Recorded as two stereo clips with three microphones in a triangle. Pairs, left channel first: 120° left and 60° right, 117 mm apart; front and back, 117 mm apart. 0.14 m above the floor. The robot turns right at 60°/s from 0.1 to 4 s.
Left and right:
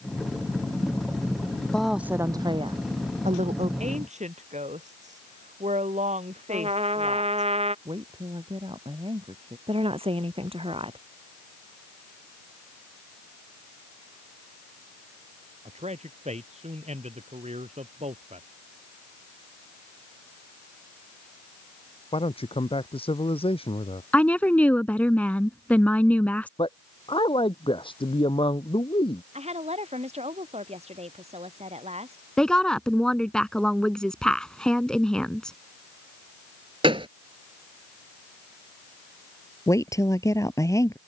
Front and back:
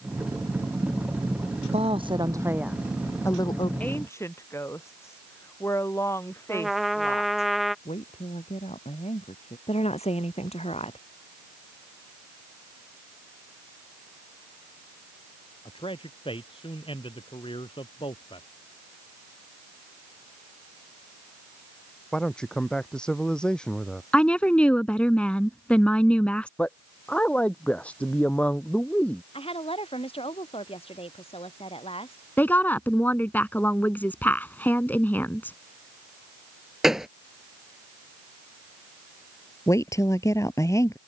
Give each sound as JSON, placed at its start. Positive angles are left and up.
{"t": 1.7, "sound": "a woman speaking", "azimuth_deg": -155}
{"t": 3.8, "sound": "a woman speaking", "azimuth_deg": -80}
{"t": 6.5, "sound": "a trumpet", "azimuth_deg": -90}
{"t": 7.8, "sound": "a woman speaking", "azimuth_deg": -20}
{"t": 9.7, "sound": "a woman speaking", "azimuth_deg": -25}
{"t": 15.7, "sound": "a man speaking", "azimuth_deg": -40}
{"t": 22.1, "sound": "a man speaking", "azimuth_deg": 85}
{"t": 24.1, "sound": "a woman speaking", "azimuth_deg": 65}
{"t": 26.6, "sound": "a man speaking", "azimuth_deg": 80}
{"t": 29.3, "sound": "a woman speaking", "azimuth_deg": -35}
{"t": 32.4, "sound": "a woman speaking", "azimuth_deg": 45}
{"t": 36.8, "sound": "a gunshot", "azimuth_deg": -95}
{"t": 39.7, "sound": "a woman speaking", "azimuth_deg": 60}